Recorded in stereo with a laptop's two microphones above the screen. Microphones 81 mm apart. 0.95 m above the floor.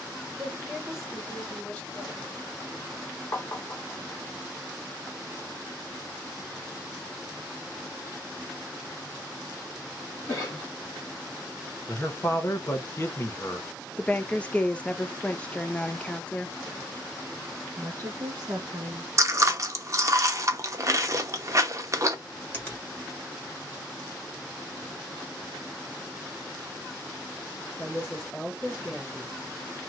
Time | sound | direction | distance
0.3 | a woman speaking | 25° right (ahead or behind) | 1.0 m
3.3 | tapping | 35° left (ahead or behind) | 0.6 m
10.3 | a cough | 30° left (ahead or behind) | 1.5 m
11.9 | a man speaking | 30° left (ahead or behind) | 0.7 m
14.0 | a woman speaking | 15° left (ahead or behind) | 0.6 m
17.8 | a woman speaking | 50° right (ahead or behind) | 0.7 m
19.2 | chewing | 40° right (ahead or behind) | 0.6 m
22.5 | a finger snap | 20° left (ahead or behind) | 1.6 m
27.8 | a woman speaking | centre (ahead or behind) | 0.9 m